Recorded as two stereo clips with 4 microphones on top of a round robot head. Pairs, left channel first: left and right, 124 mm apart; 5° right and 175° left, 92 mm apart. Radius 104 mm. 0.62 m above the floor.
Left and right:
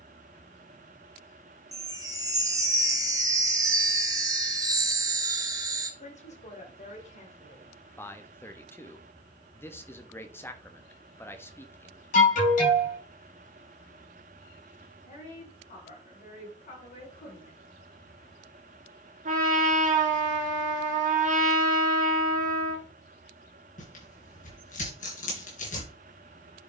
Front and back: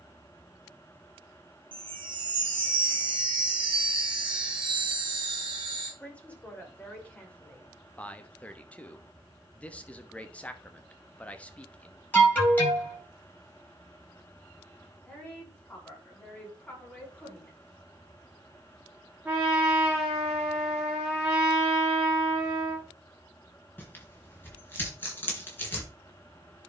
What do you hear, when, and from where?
1.7 s a chime: 150° right, 2 m
6.0 s a man speaking: 70° left, 3 m
8.0 s a man speaking: 50° left, 1.2 m
12.1 s an alarm: 65° left, 5 m
15.1 s a woman speaking: 70° left, 5 m
19.2 s a trumpet: 105° right, 2.5 m
23.8 s tearing paper: 65° left, 4 m